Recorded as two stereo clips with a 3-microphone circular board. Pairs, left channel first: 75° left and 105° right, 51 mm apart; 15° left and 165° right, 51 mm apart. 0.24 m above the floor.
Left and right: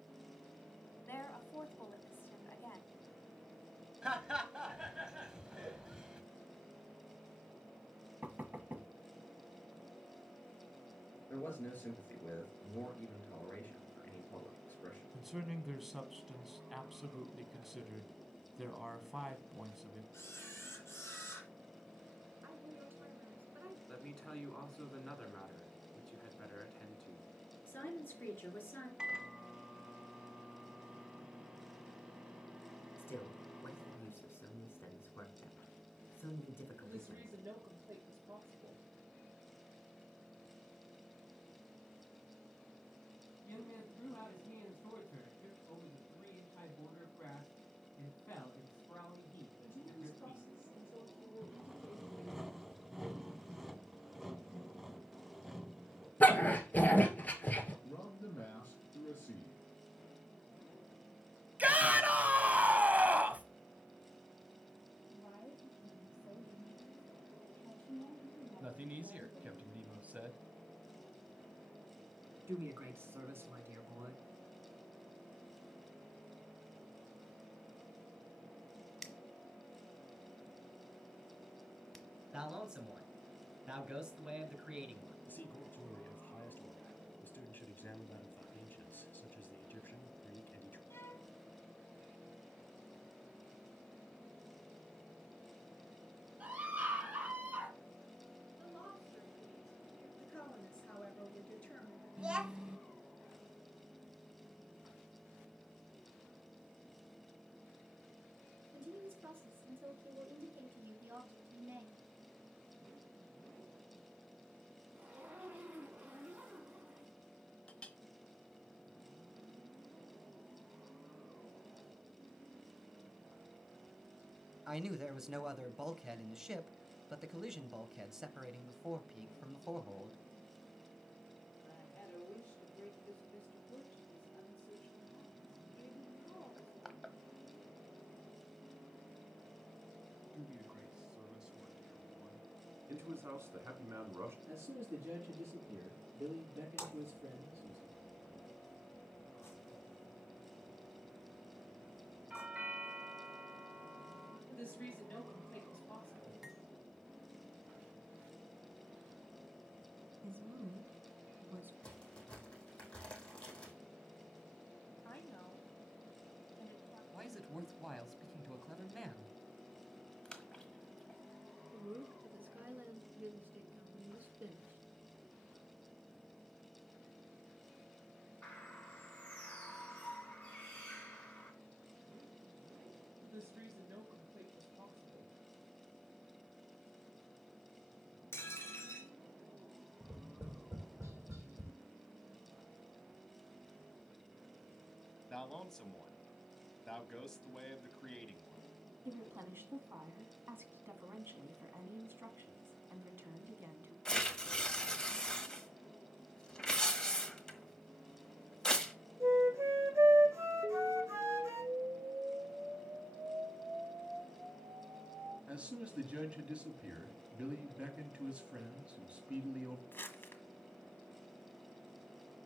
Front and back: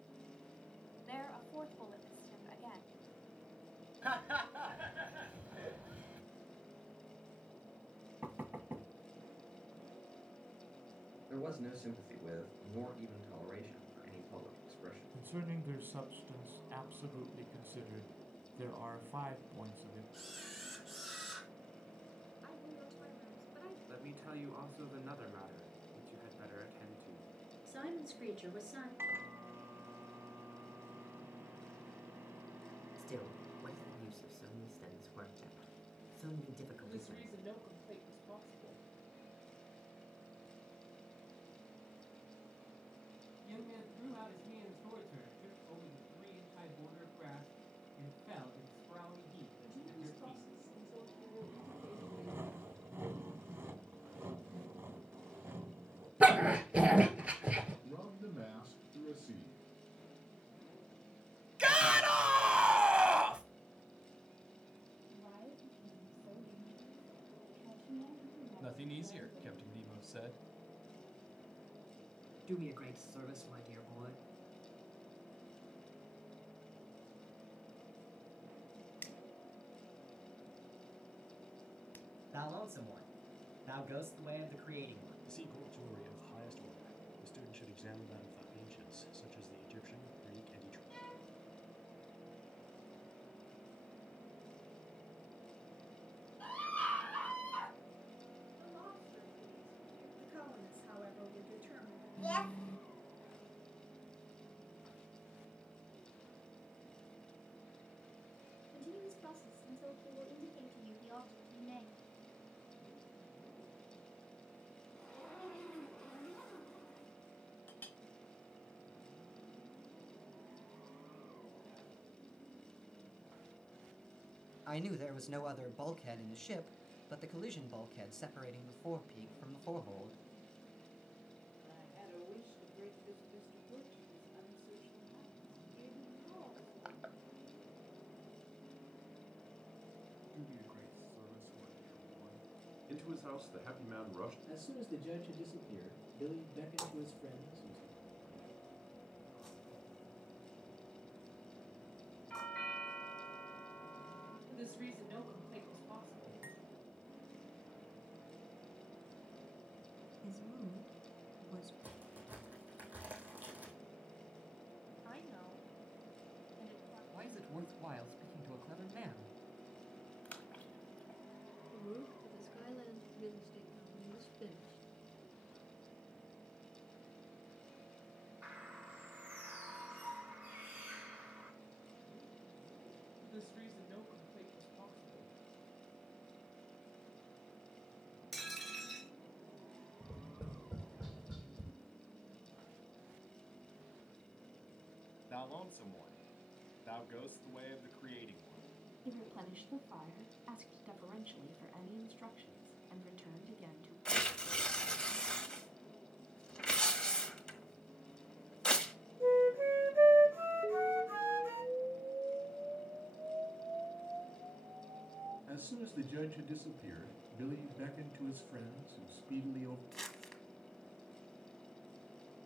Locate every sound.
1.1 s a woman speaking: 65° left, 1.5 m
4.0 s laughter: 160° right, 1.6 m
8.2 s knocking: 135° right, 1.3 m
11.3 s a man speaking: 125° left, 4 m
15.1 s a man speaking: 170° left, 1.5 m
20.1 s a camera shutter: 110° left, 5 m
22.4 s a woman speaking: 70° right, 2.5 m
23.9 s a man speaking: 155° left, 2.5 m
27.7 s a woman speaking: 120° left, 3.5 m
29.0 s a microwave: 175° right, 1.5 m
33.0 s a man speaking: 105° left, 2.5 m
36.8 s a woman speaking: 70° right, 4 m
43.5 s a man speaking: 115° left, 2 m
49.6 s a woman speaking: 115° left, 3 m
51.4 s sawing: 175° left, 0.7 m
56.2 s a dog barking: 130° left, 2 m
57.8 s a man speaking: 130° left, 4 m
61.6 s a shout: 115° right, 1.6 m
65.1 s a woman speaking: 125° left, 5 m
68.6 s a man speaking: 80° right, 1.3 m
72.5 s a man speaking: 90° right, 2.5 m
79.0 s a finger snap: 10° right, 1.3 m
82.3 s a man speaking: 175° right, 2.5 m
85.3 s a man speaking: 80° left, 1.7 m
90.9 s a violin: 90° left, 0.7 m
96.4 s a scream: 45° right, 5 m
98.6 s a woman speaking: 170° left, 2.5 m
100.2 s a woman speaking: 140° left, 3.5 m
102.2 s a child speaking: 40° right, 0.8 m
108.7 s a woman speaking: 60° right, 3.5 m
114.9 s a zipper: 55° right, 3 m
117.7 s a clink: 20° left, 1.1 m
124.7 s a man speaking: 45° right, 0.9 m
131.6 s a woman speaking: 135° left, 5 m
136.6 s crushing: 165° left, 0.9 m
140.3 s a man speaking: 175° right, 1.8 m
142.9 s a man speaking: 95° right, 2.5 m
144.5 s a man speaking: 70° right, 4 m
146.8 s a splash: 100° left, 3 m
152.3 s a doorbell: 50° right, 3 m
154.5 s a woman speaking: 135° left, 5.5 m
156.4 s cutlery clinking: straight behind, 1.0 m
160.2 s a woman speaking: 70° right, 1.8 m
161.8 s a crack: 140° left, 4 m
165.1 s a woman speaking: 85° left, 1.6 m
167.1 s a man speaking: 165° left, 1.3 m
170.2 s a splash: 15° left, 1.5 m
171.7 s a woman speaking: 60° right, 2.5 m
178.4 s a bird: 140° left, 5.5 m
183.2 s a woman speaking: 60° right, 3 m
188.3 s dishes clattering: 105° left, 2.5 m
190.0 s tapping: 70° right, 5 m
195.3 s a man speaking: straight ahead, 1.1 m
199.1 s a woman speaking: 110° right, 2.0 m
204.1 s tearing paper: 35° left, 1.5 m
209.2 s a flute: 125° right, 1.9 m
210.6 s an explosion: 85° right, 1.1 m
215.5 s a man speaking: 155° right, 2 m
219.9 s crumpling: 95° left, 1.3 m